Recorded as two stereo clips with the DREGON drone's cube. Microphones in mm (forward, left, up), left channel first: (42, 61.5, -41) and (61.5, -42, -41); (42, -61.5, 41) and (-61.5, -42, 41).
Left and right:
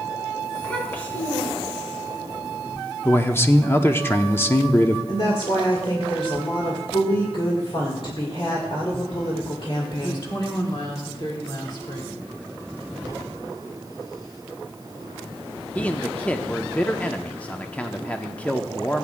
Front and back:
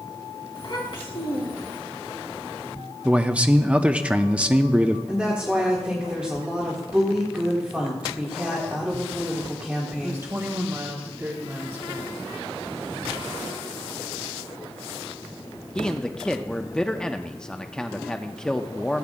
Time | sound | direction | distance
0.6 | a child speaking | 25° left | 3 m
3.0 | a man speaking | 105° left | 0.6 m
5.1 | a woman speaking | 90° left | 1.9 m
10.0 | a woman speaking | 115° left | 1.4 m
15.8 | a man speaking | 55° left | 0.6 m